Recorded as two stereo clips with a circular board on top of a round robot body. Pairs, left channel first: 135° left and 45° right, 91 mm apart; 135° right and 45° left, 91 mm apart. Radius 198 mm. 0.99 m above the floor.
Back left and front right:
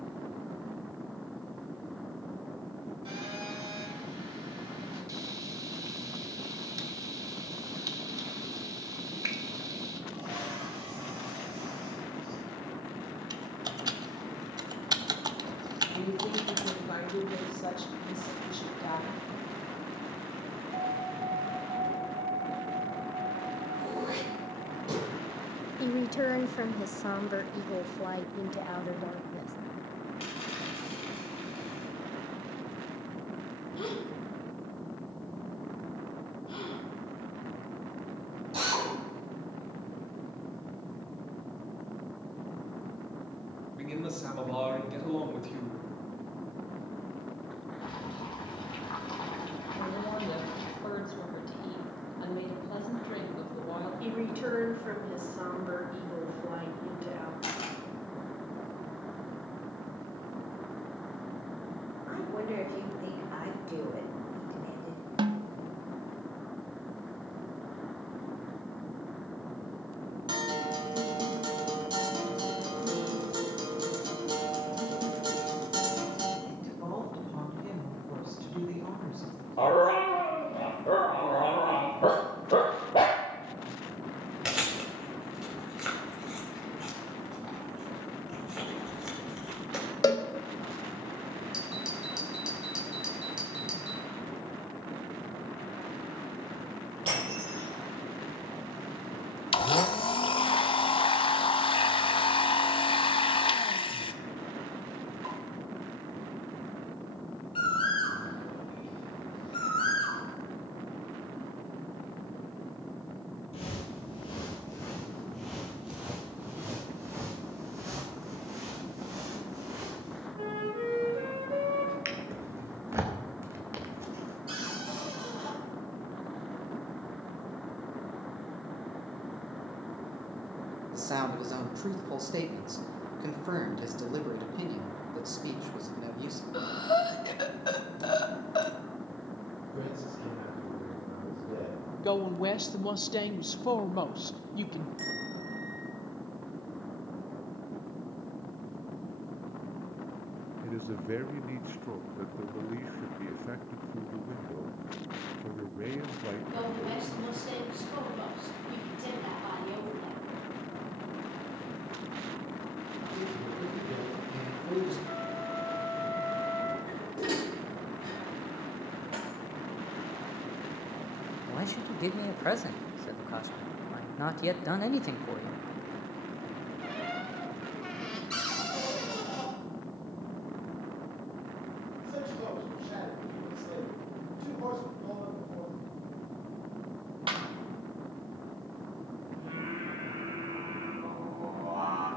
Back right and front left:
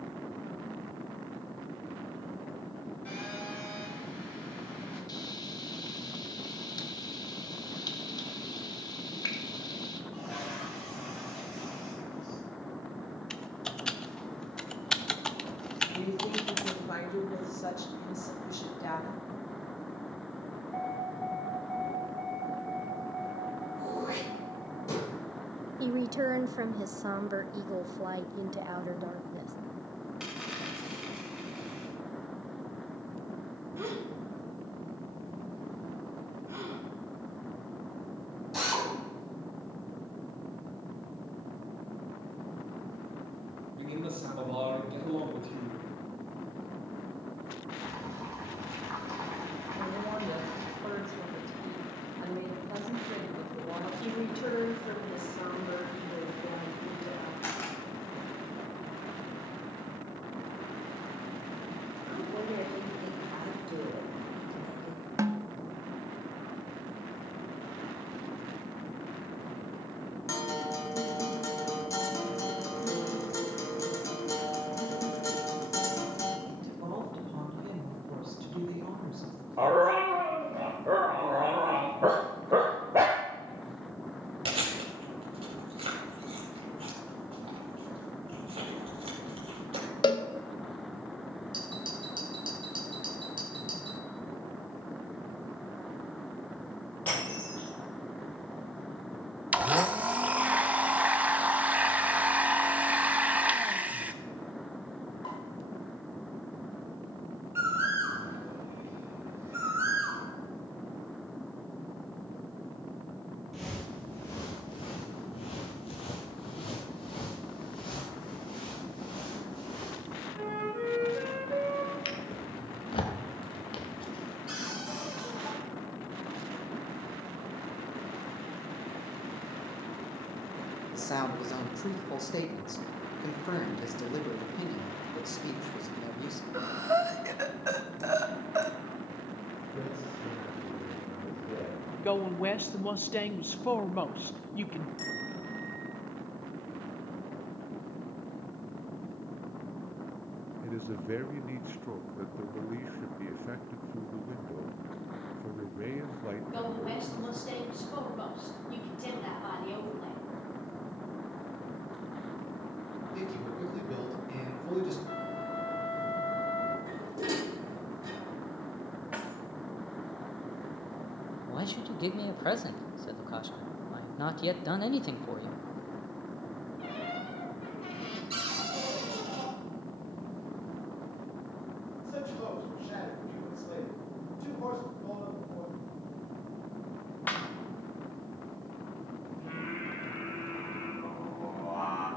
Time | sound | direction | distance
3.0 | a phone buzzing | 60° right | 8 m
5.1 | frying | 95° right | 1.6 m
10.1 | a toilet flushing | 50° right | 8.5 m
13.3 | typing on a keyboard | 55° right | 1.1 m
15.8 | a woman speaking | 170° left | 1.7 m
20.7 | an alarm | 55° right | 5.5 m
23.8 | throat clearing | 80° right | 8 m
25.8 | a woman speaking | 90° left | 0.5 m
30.2 | a dropped coin | 130° left | 1.2 m
33.8 | a gasp | 105° left | 1.9 m
38.5 | a drill | 45° right | 6.5 m
43.8 | a man speaking | 40° left | 3 m
47.8 | boiling | 105° left | 2.5 m
49.8 | a woman speaking | 100° left | 3 m
54.0 | a woman speaking | 115° right | 3 m
57.4 | a camera shutter | 155° left | 1.6 m
62.1 | a woman speaking | 20° left | 4 m
65.2 | a snare drum | 15° right | 0.6 m
70.3 | a guitar | 80° right | 1.9 m
76.5 | a woman speaking | 25° left | 3 m
79.6 | a dog barking | 105° left | 0.8 m
84.5 | chewing | 40° left | 4 m
90.0 | a cowbell | 175° right | 0.9 m
91.5 | a doorbell | 35° left | 2.5 m
97.1 | breaking glass | 65° right | 7.5 m
99.5 | a blender | 120° left | 0.7 m
105.2 | a pop | 95° right | 5 m
107.5 | a bird | 105° left | 1.5 m
113.5 | footsteps | 135° left | 1.4 m
120.3 | a flute | 25° right | 3 m
122.0 | a drawer | 110° right | 0.9 m
124.5 | a cupboard door | 35° right | 4.5 m
130.9 | a man speaking | 90° right | 1.5 m
136.5 | breathing | 100° left | 1.0 m
139.7 | a man speaking | 50° right | 6.5 m
142.0 | a woman speaking | 160° left | 0.8 m
145.0 | a bell | 90° right | 4.5 m
150.6 | a man speaking | straight ahead | 0.9 m
156.5 | a woman speaking | 60° right | 5 m
163.1 | a man speaking | 45° right | 6 m
165.1 | a flute | 160° right | 1.4 m
166.9 | dishes clattering | 5° right | 4.5 m
169.1 | keys jangling | 30° right | 1.7 m
171.5 | a man speaking | 170° right | 0.9 m
176.8 | a squeak | 140° right | 2.5 m
178.3 | a cupboard door | 55° left | 2.5 m
182.0 | a man speaking | 75° right | 6.5 m
187.3 | a clap | 65° right | 1.6 m
189.4 | singing | 80° right | 8 m